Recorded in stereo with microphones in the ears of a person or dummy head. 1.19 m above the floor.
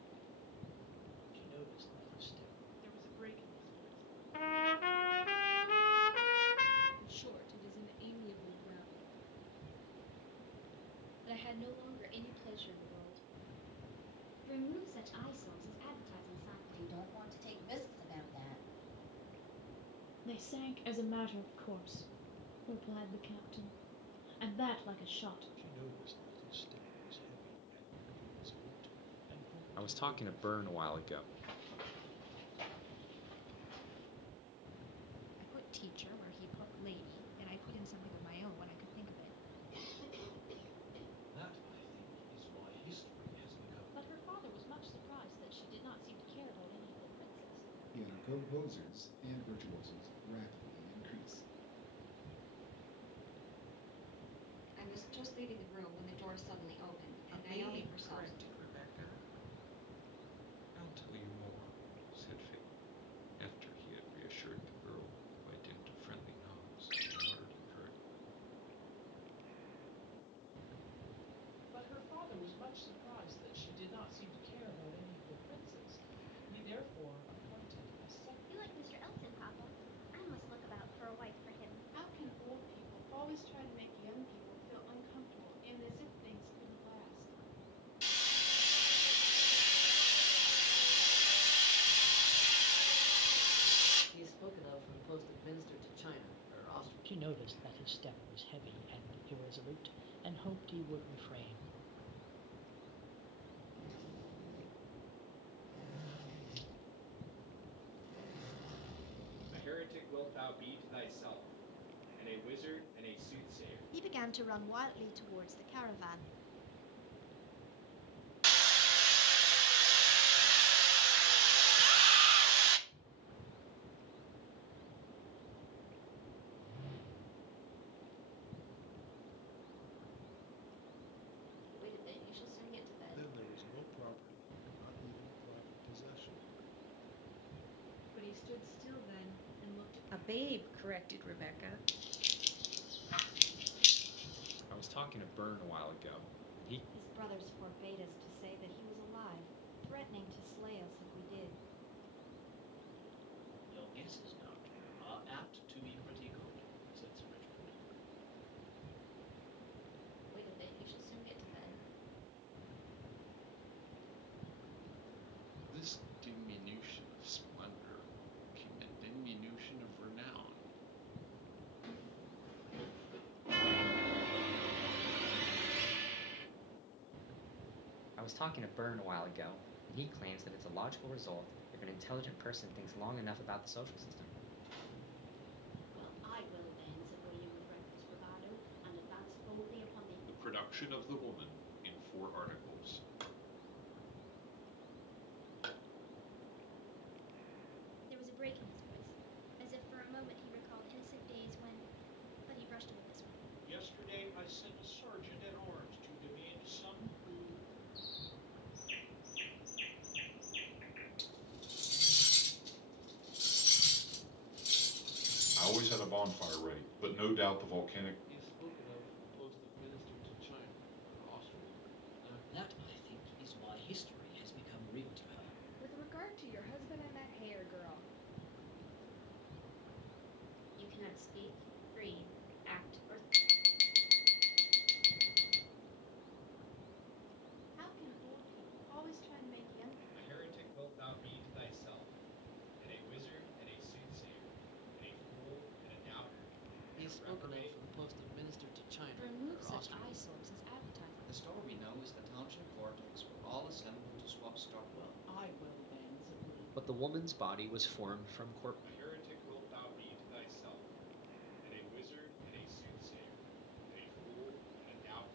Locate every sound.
1.3 s a man speaking: 35° left (ahead or behind), 4 m; by 2.7 s 45° left (ahead or behind), 3 m
2.8 s a woman speaking: centre (ahead or behind), 1.3 m
4.3 s a trumpet: 30° left (ahead or behind), 0.6 m
7.0 s a woman speaking: 55° left (ahead or behind), 0.9 m
11.3 s a woman speaking: 35° right (ahead or behind), 1.5 m
14.5 s a woman speaking: 45° left (ahead or behind), 1.4 m
16.7 s a woman speaking: 20° left (ahead or behind), 4.5 m
20.2 s a woman speaking: 30° left (ahead or behind), 0.5 m
25.6 s a man speaking: 25° right (ahead or behind), 1.2 m
29.8 s a man speaking: 25° left (ahead or behind), 0.5 m
31.3 s running footsteps: 15° left (ahead or behind), 4 m; by 34.1 s 40° left (ahead or behind), 3.5 m
35.4 s a woman speaking: 80° left, 0.6 m
39.7 s a cough: 35° left (ahead or behind), 3.5 m
41.3 s a man speaking: 30° right (ahead or behind), 1.9 m
44.0 s a woman speaking: 25° left (ahead or behind), 0.8 m
47.9 s a man speaking: 55° left (ahead or behind), 1.0 m
54.8 s a woman speaking: 45° left (ahead or behind), 4 m
57.3 s a woman speaking: 70° right (ahead or behind), 0.9 m
60.8 s a man speaking: 65° left (ahead or behind), 1.2 m
66.9 s a ringtone: 35° left (ahead or behind), 4.5 m
71.7 s a woman speaking: 15° left (ahead or behind), 3 m
78.5 s a woman speaking: 10° left (ahead or behind), 1.2 m
81.9 s a woman speaking: 40° left (ahead or behind), 3.5 m
88.0 s hammering: 40° left (ahead or behind), 4 m
94.1 s a man speaking: 55° left (ahead or behind), 1.0 m
97.0 s a man speaking: 30° right (ahead or behind), 0.6 m
103.8 s a zipper: 10° left (ahead or behind), 4 m
109.5 s a man speaking: 60° right (ahead or behind), 1.7 m
113.9 s a woman speaking: 80° left, 0.6 m
118.4 s hammering: 80° right, 0.6 m
121.8 s a scream: 35° right (ahead or behind), 0.6 m
126.5 s a whoosh: 15° left (ahead or behind), 3 m
131.7 s a woman speaking: 15° left (ahead or behind), 3 m
133.2 s a man speaking: 50° left (ahead or behind), 0.7 m
138.2 s a woman speaking: 35° left (ahead or behind), 0.7 m
140.1 s a woman speaking: 15° right (ahead or behind), 0.8 m
141.9 s a rattle: 40° left (ahead or behind), 0.6 m
144.7 s a man speaking: 35° left (ahead or behind), 0.8 m
146.9 s a woman speaking: 35° right (ahead or behind), 1.1 m
153.7 s a man speaking: 5° left (ahead or behind), 2 m
160.3 s a woman speaking: 15° left (ahead or behind), 3.5 m
165.6 s a man speaking: 65° right (ahead or behind), 1.2 m
171.8 s footsteps: 15° left (ahead or behind), 4 m; by 173.3 s 10° left (ahead or behind), 3.5 m
173.4 s a chime: 15° right (ahead or behind), 1.7 m
178.2 s a man speaking: 20° left (ahead or behind), 1.0 m
184.6 s a gunshot: centre (ahead or behind), 3 m
185.9 s a woman speaking: 35° right (ahead or behind), 2.0 m
190.3 s a man speaking: 50° left (ahead or behind), 1.5 m
193.2 s chopping: 65° right (ahead or behind), 2.5 m
198.1 s a woman speaking: 60° right (ahead or behind), 0.8 m
203.6 s a man speaking: 40° left (ahead or behind), 3 m
207.9 s a bird: 55° left (ahead or behind), 2 m
211.2 s cutlery clinking: 40° left (ahead or behind), 3.5 m
215.6 s a man speaking: 15° left (ahead or behind), 2 m
218.3 s a man speaking: 30° left (ahead or behind), 1.1 m
222.5 s a man speaking: 35° left (ahead or behind), 1.4 m
225.8 s a woman speaking: 20° left (ahead or behind), 0.7 m
230.8 s a woman speaking: 40° left (ahead or behind), 2.5 m
233.3 s tapping: 50° left (ahead or behind), 1.0 m
237.8 s a woman speaking: 15° left (ahead or behind), 3 m
240.2 s a man speaking: 10° left (ahead or behind), 4.5 m
247.0 s a man speaking: 65° right (ahead or behind), 0.8 m
249.2 s a woman speaking: 25° right (ahead or behind), 0.9 m
251.3 s a man speaking: 30° right (ahead or behind), 1.4 m
254.9 s a woman speaking: 35° left (ahead or behind), 0.7 m
256.8 s a man speaking: 20° right (ahead or behind), 0.8 m
258.8 s a man speaking: 15° right (ahead or behind), 2 m